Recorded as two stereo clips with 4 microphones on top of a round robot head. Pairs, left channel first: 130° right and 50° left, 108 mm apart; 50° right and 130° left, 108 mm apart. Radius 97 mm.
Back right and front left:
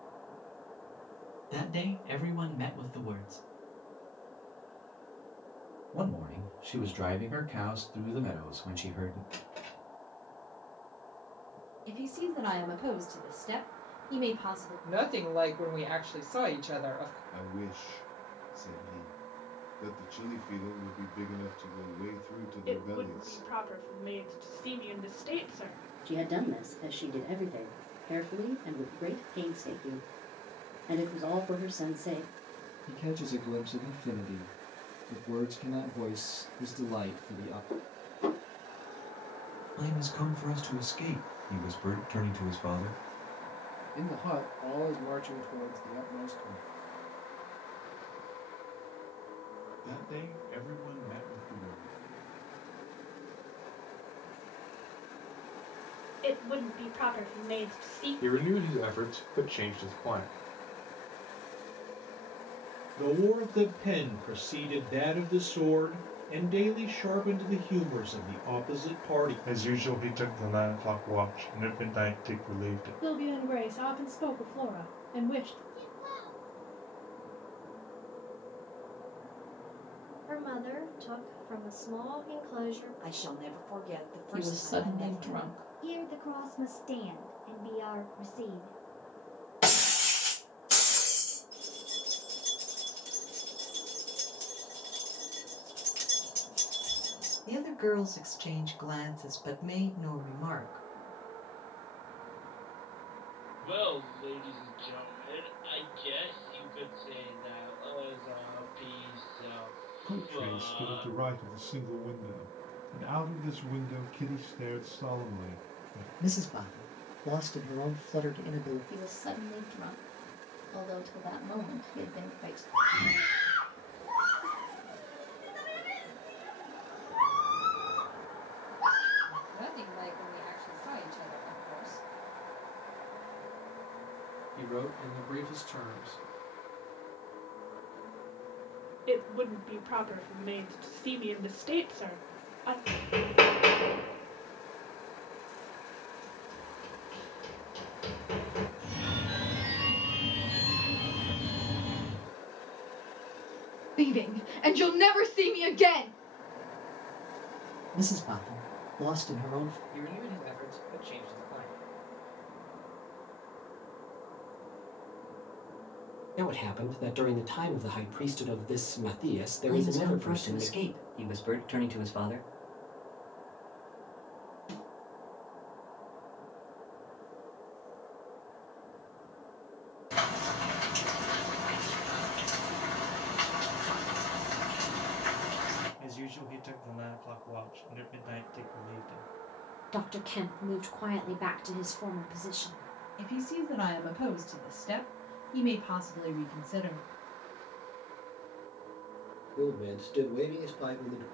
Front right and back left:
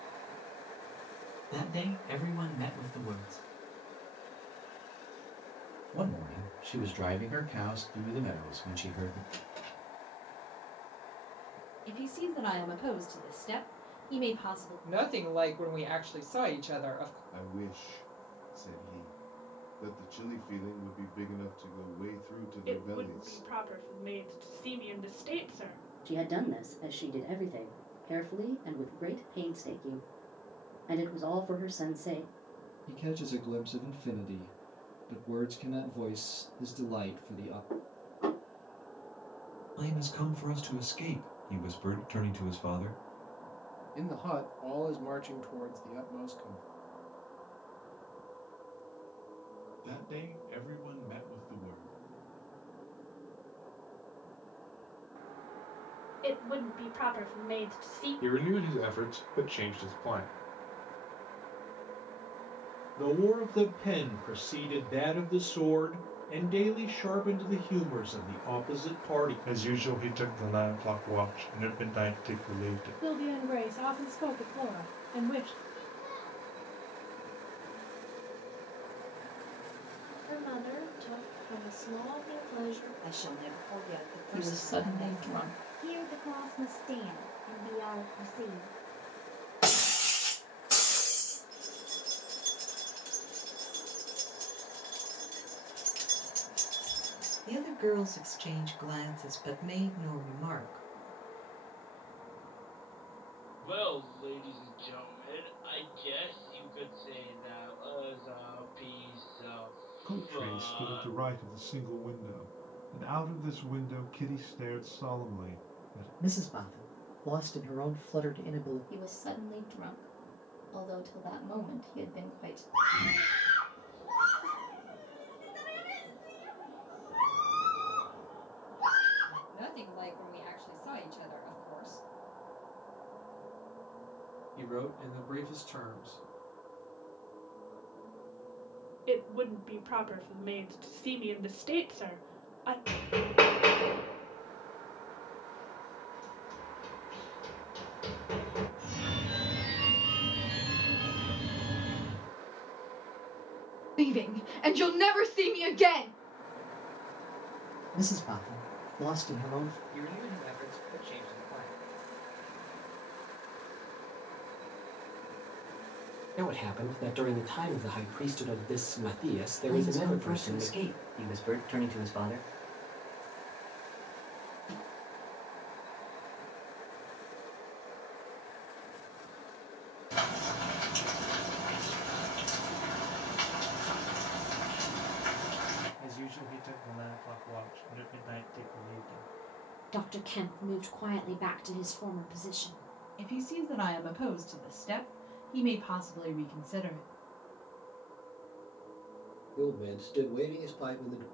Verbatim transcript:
That day, everyone met with the words. One morning, she was driving her cows through the meadows when she heard the... If he sees that I am opposed to this step, he may possibly... Nothing like when we actually saw each other. Of... I wish, said he, that the chili feeling would be big enough to go way through to their bellies. It wouldn't be proper for the maids to see me in this state, sir. She had done this, as she did everything, carefully and with great painstaking. And it was all for her son's sake. He catches a glimpse of infinity, but words cannot voice his delight for the up. Time has come for us to escape, he whispered, turning to his father. In the hut, all is marching towards the utmost hope. That day, everyone met with the word. It wouldn't be proper for maids to see. He renewed his efforts, but changed his plan. The war of the pen preceded that of the sword, and daily sharpened the humors of the opposite party. As usual, he took the nine o'clock watch, and at midnight Dick relieved it. Sylvia and Grace often spoke of Flora, and wished her mother took from a small enclosure. I shall never forget the first. He was suddenly drunk. Here the cross must stand and be our receiver. The other girls exchanged glances, but made no remark. Well, ladies and gentlemen, I guess you could say that was a piece of Coat tray stood at the right of the single window, and out of this window Kitty stared solemnly at Missus Bottom, lost in her own fluttered inability. He was suddenly drunk, although till that moment he had been quite... Nothing like when we actually saw each other, of course. He wrote in the briefest terms. It wouldn't be proper for the maids to see me in this state, sir. I... Leaving, and you'll never see me again! Missus Botham, lost in her own... He renewed his efforts, but changed his plan. Now it happened that during the time of the high priesthood of this Matthias, there was another person to escape, he whispered, turning to his father. As usual, he took the nine o'clock watch, and at midnight Dick relieved him. Doctor Kemp moved quietly back to his former position. If he sees that I am opposed to this step, he may possibly reconsider. The old man stood waving his pipe in the door.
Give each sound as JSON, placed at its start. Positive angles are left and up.
{"t": 1.5, "sound": "a man speaking", "azimuth_deg": -110, "distance_m": 1.3}
{"t": 5.9, "sound": "a man speaking", "azimuth_deg": 120, "distance_m": 0.8}
{"t": 9.3, "sound": "a drawer", "azimuth_deg": 150, "distance_m": 1.0}
{"t": 11.9, "sound": "a woman speaking", "azimuth_deg": -5, "distance_m": 0.7}
{"t": 14.8, "sound": "a woman speaking", "azimuth_deg": 100, "distance_m": 0.7}
{"t": 17.3, "sound": "a man speaking", "azimuth_deg": -115, "distance_m": 0.7}
{"t": 22.7, "sound": "a woman speaking", "azimuth_deg": 175, "distance_m": 1.0}
{"t": 26.1, "sound": "a woman speaking", "azimuth_deg": 75, "distance_m": 0.5}
{"t": 32.9, "sound": "a man speaking", "azimuth_deg": 170, "distance_m": 1.4}
{"t": 37.7, "sound": "dishes clattering", "azimuth_deg": -125, "distance_m": 1.4}
{"t": 39.8, "sound": "a man speaking", "azimuth_deg": -80, "distance_m": 0.9}
{"t": 44.0, "sound": "a man speaking", "azimuth_deg": -140, "distance_m": 0.6}
{"t": 49.8, "sound": "a man speaking", "azimuth_deg": 175, "distance_m": 0.6}
{"t": 56.2, "sound": "a woman speaking", "azimuth_deg": -115, "distance_m": 1.3}
{"t": 58.2, "sound": "a man speaking", "azimuth_deg": -80, "distance_m": 0.7}
{"t": 63.0, "sound": "a man speaking", "azimuth_deg": 35, "distance_m": 0.5}
{"t": 69.5, "sound": "a man speaking", "azimuth_deg": 110, "distance_m": 0.7}
{"t": 73.0, "sound": "a woman speaking", "azimuth_deg": -150, "distance_m": 0.8}
{"t": 75.7, "sound": "a child speaking", "azimuth_deg": -45, "distance_m": 1.3}
{"t": 80.3, "sound": "a woman speaking", "azimuth_deg": -25, "distance_m": 0.6}
{"t": 83.0, "sound": "a woman speaking", "azimuth_deg": 130, "distance_m": 0.7}
{"t": 84.3, "sound": "a woman speaking", "azimuth_deg": 0, "distance_m": 0.8}
{"t": 85.8, "sound": "a woman speaking", "azimuth_deg": -155, "distance_m": 0.6}
{"t": 89.6, "sound": "breaking glass", "azimuth_deg": -110, "distance_m": 1.5}
{"t": 91.5, "sound": "keys jangling", "azimuth_deg": 105, "distance_m": 0.7}
{"t": 97.5, "sound": "a woman speaking", "azimuth_deg": 165, "distance_m": 1.2}
{"t": 103.6, "sound": "laughter", "azimuth_deg": -110, "distance_m": 1.1}
{"t": 110.0, "sound": "a man speaking", "azimuth_deg": 75, "distance_m": 1.0}
{"t": 116.2, "sound": "a man speaking", "azimuth_deg": -120, "distance_m": 0.5}
{"t": 118.9, "sound": "a woman speaking", "azimuth_deg": -90, "distance_m": 1.1}
{"t": 122.7, "sound": "a scream", "azimuth_deg": -45, "distance_m": 0.6}
{"t": 129.5, "sound": "a woman speaking", "azimuth_deg": -10, "distance_m": 0.9}
{"t": 134.6, "sound": "a man speaking", "azimuth_deg": -110, "distance_m": 1.2}
{"t": 139.1, "sound": "a woman speaking", "azimuth_deg": 90, "distance_m": 0.6}
{"t": 142.9, "sound": "hammering", "azimuth_deg": -125, "distance_m": 1.2}
{"t": 148.8, "sound": "a phone ringing", "azimuth_deg": 125, "distance_m": 1.0}
{"t": 154.0, "sound": "a shout", "azimuth_deg": -135, "distance_m": 0.6}
{"t": 157.9, "sound": "a man speaking", "azimuth_deg": 10, "distance_m": 0.7}
{"t": 159.9, "sound": "a man speaking", "azimuth_deg": -130, "distance_m": 1.3}
{"t": 166.4, "sound": "a man speaking", "azimuth_deg": -145, "distance_m": 0.9}
{"t": 169.7, "sound": "a man speaking", "azimuth_deg": -145, "distance_m": 1.0}
{"t": 174.7, "sound": "a snare drum", "azimuth_deg": -125, "distance_m": 1.4}
{"t": 180.1, "sound": "frying", "azimuth_deg": 155, "distance_m": 1.3}
{"t": 186.0, "sound": "a man speaking", "azimuth_deg": -115, "distance_m": 1.3}
{"t": 189.9, "sound": "a woman speaking", "azimuth_deg": -50, "distance_m": 0.7}
{"t": 193.2, "sound": "a woman speaking", "azimuth_deg": -120, "distance_m": 0.8}
{"t": 199.6, "sound": "a man speaking", "azimuth_deg": -110, "distance_m": 1.0}